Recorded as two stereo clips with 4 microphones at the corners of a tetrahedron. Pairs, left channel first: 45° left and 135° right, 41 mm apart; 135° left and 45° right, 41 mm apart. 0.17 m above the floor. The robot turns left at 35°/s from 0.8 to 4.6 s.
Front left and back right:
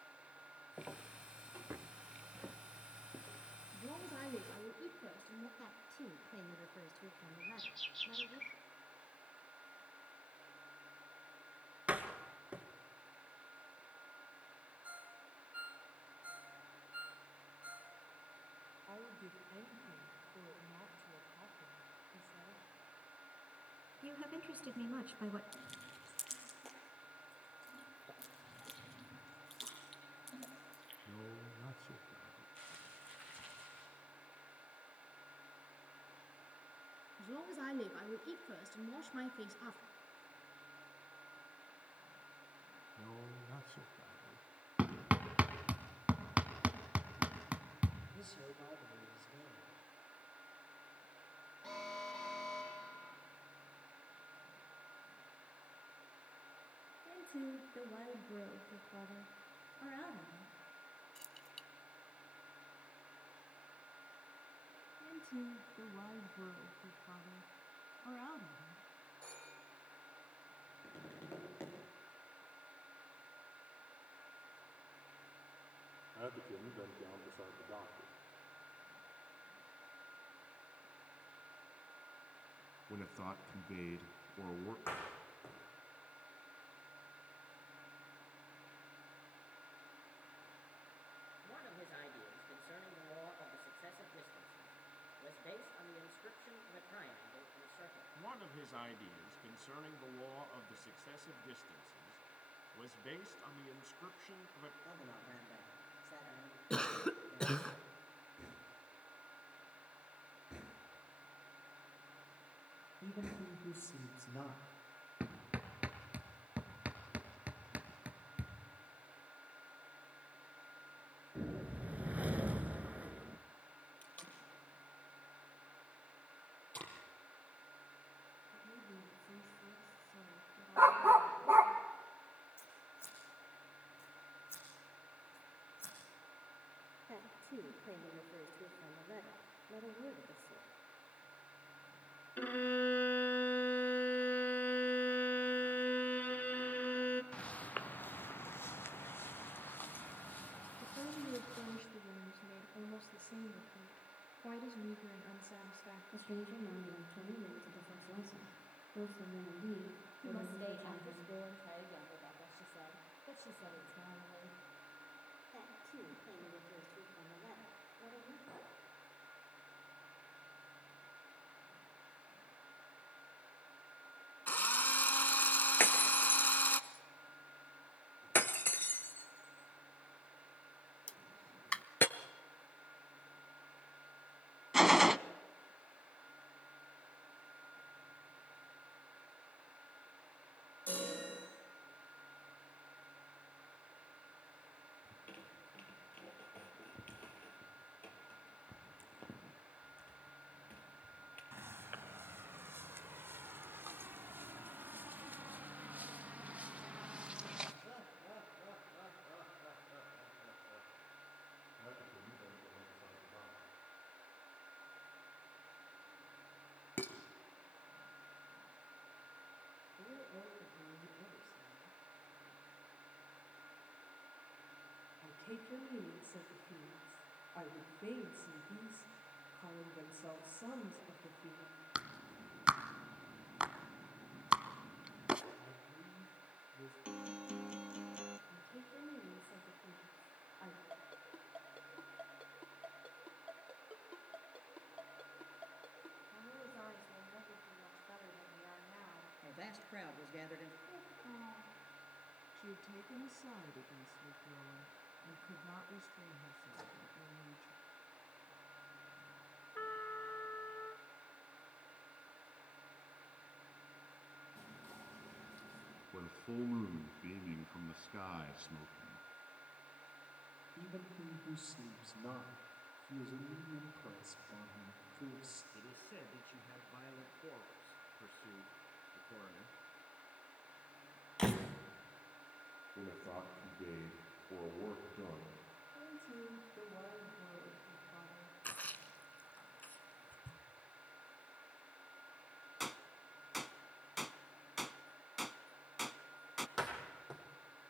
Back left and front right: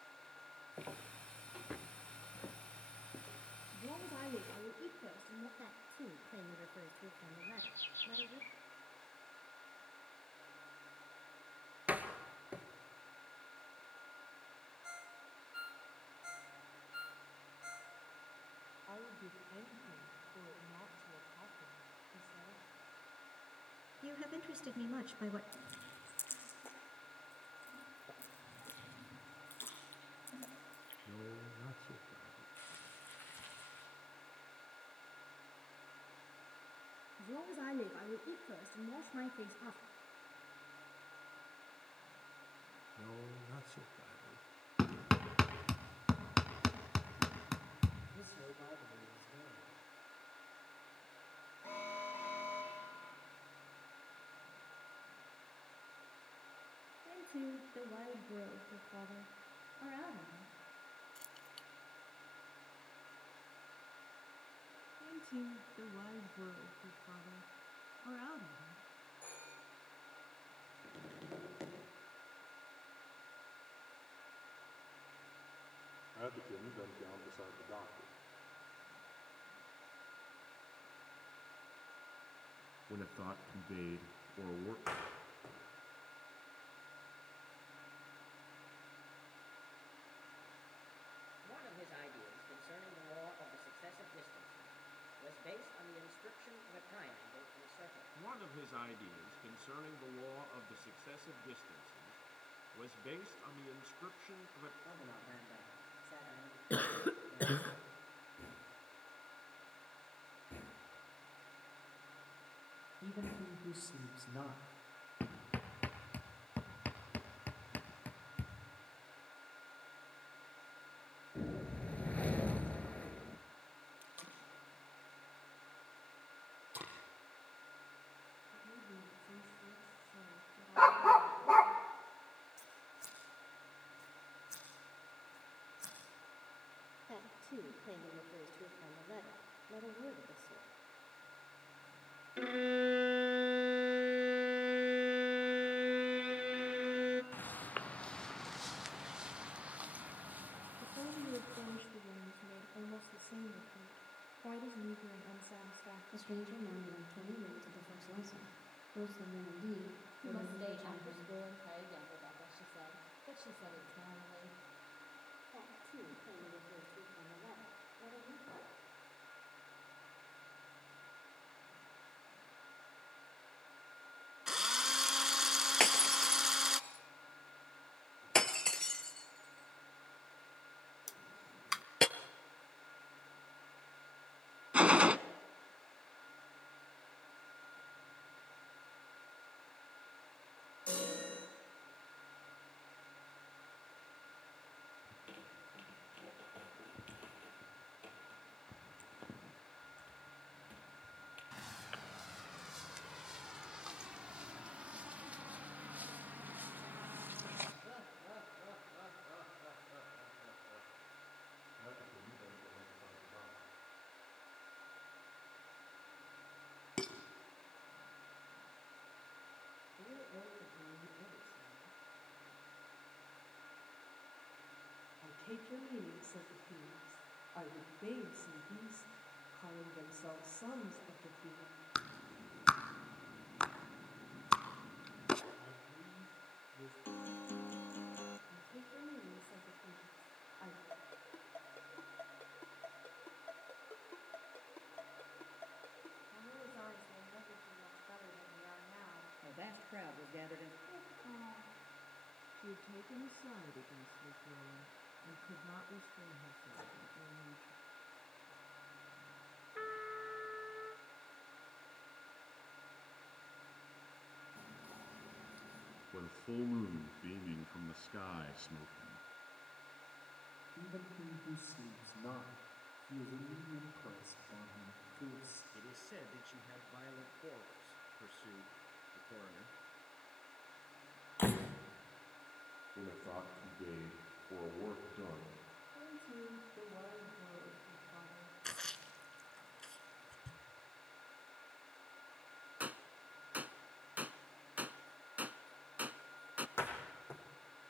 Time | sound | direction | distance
0.8 | footsteps | 45° right | 1.5 m
3.7 | a woman speaking | 120° left | 3 m
5.6 | a woman speaking | 20° right | 1.8 m
7.4 | a bird | 125° left | 0.9 m
11.9 | a door slam | 90° right | 2 m
14.8 | a ringtone | 105° right | 1.3 m
18.9 | a woman speaking | 155° right | 4.5 m
24.0 | a woman speaking | 100° right | 2.5 m
25.5 | crushing | 125° left | 6 m
31.1 | a man speaking | 110° left | 1.2 m
32.5 | crumpling | 105° left | 6 m
37.2 | a woman speaking | 130° left | 2 m
43.0 | a man speaking | 55° left | 1.5 m
44.8 | hammering | 145° right | 1.5 m
48.1 | a man speaking | 115° left | 6 m
51.6 | an alarm | 115° left | 9.5 m
57.0 | a woman speaking | 10° left | 3 m
61.1 | keys jangling | 90° left | 1.0 m
65.0 | a woman speaking | 85° left | 1.3 m
69.2 | a phone ringing | 105° left | 6 m
70.8 | tapping | 40° left | 5.5 m
76.2 | a man speaking | 160° right | 4.5 m
82.9 | a man speaking | 30° right | 1.3 m
84.9 | a door slam | 45° left | 8.5 m
91.4 | a man speaking | 25° left | 3.5 m
98.2 | a man speaking | 60° right | 1.1 m
104.8 | a man speaking | 120° left | 9 m
106.7 | a cough | 110° left | 1.6 m
108.4 | knocking | 160° left | 1.9 m
113.0 | a man speaking | 50° left | 5 m
115.2 | hammering | 175° left | 1.9 m
121.3 | a whoosh | 175° right | 1.6 m
124.0 | tape being pulled | straight ahead | 5.5 m
128.5 | a woman speaking | 130° left | 8.5 m
130.8 | a dog barking | 155° right | 3.5 m
132.6 | scissors | 30° left | 9.5 m
137.1 | a woman speaking | 155° right | 4.5 m
142.4 | a violin | 15° left | 1.5 m
147.3 | footsteps | 100° left | 1.5 m
150.8 | a woman speaking | 100° left | 3.5 m
156.1 | a woman speaking | 50° left | 6 m
160.2 | a woman speaking | 20° left | 5 m
165.5 | a woman speaking | 15° right | 5.5 m
168.5 | a clink | 85° left | 8.5 m
174.5 | a drill | 30° left | 0.8 m
175.8 | breaking glass | 65° left | 0.9 m
181.1 | a pop | 35° left | 0.6 m
184.7 | a gunshot | 65° right | 0.6 m
190.9 | a chime | 80° left | 6 m
195.1 | a squeak | 10° left | 4 m
201.5 | footsteps | 130° right | 4 m
207.8 | laughter | 25° left | 7 m
211.8 | a man speaking | 20° left | 9.5 m
217.0 | dishes clattering | 65° left | 2.5 m
220.0 | a woman speaking | 120° left | 5 m
225.2 | a woman speaking | 75° left | 5 m
231.9 | a clap | 170° right | 1.0 m
235.6 | a man speaking | 65° left | 6 m
237.1 | a guitar | 165° left | 0.9 m
238.5 | a woman speaking | 90° left | 6.5 m
240.9 | a ringtone | 165° left | 4.5 m
246.3 | a woman speaking | 95° left | 7.5 m
249.4 | a man speaking | 45° right | 3 m
250.8 | a child speaking | 95° left | 8.5 m
252.6 | a woman speaking | 130° left | 1.6 m
256.7 | a microwave | 120° left | 6.5 m
259.8 | a trumpet | 25° left | 0.7 m
264.6 | whispering | 5° left | 7 m
266.1 | a man speaking | 170° right | 1.7 m
270.8 | a man speaking | 145° left | 5 m
275.7 | a man speaking | 45° left | 1.9 m
281.4 | a door slam | 115° left | 3 m
282.9 | a man speaking | 50° left | 6 m
285.9 | a woman speaking | 15° left | 8 m
288.6 | a splash | 65° left | 1.4 m
292.8 | a gunshot | 45° right | 0.8 m
296.8 | a door slam | 130° left | 5 m